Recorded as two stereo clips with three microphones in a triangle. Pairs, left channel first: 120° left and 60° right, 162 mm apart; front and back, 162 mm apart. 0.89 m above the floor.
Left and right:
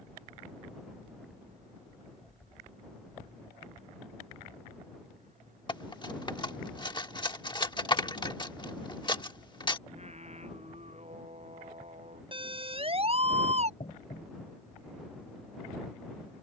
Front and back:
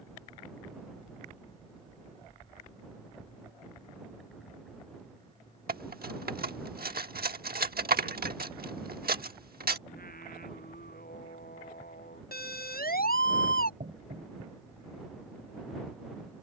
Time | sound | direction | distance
5.7 | cutlery clinking | straight behind | ?
9.9 | singing | 15° right | ?
12.3 | a siren | 5° right | ?
13.8 | knocking | 160° left | ?